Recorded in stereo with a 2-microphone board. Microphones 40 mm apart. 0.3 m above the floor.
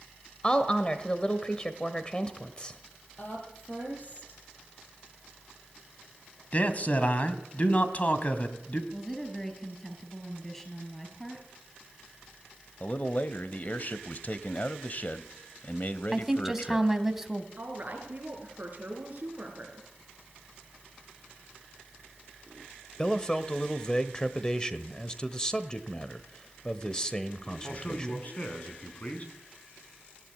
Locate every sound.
0.4 s a woman speaking: 25° left (ahead or behind), 1.5 m
3.2 s a woman speaking: 45° left (ahead or behind), 8 m
6.5 s a man speaking: 40° left (ahead or behind), 1.9 m
8.9 s a woman speaking: 10° left (ahead or behind), 5 m
12.8 s a man speaking: 40° left (ahead or behind), 1.1 m
16.1 s a woman speaking: 10° right (ahead or behind), 2 m
17.6 s a woman speaking: 45° right (ahead or behind), 4 m
23.0 s a man speaking: 20° left (ahead or behind), 1.1 m
27.6 s a man speaking: 35° left (ahead or behind), 3.5 m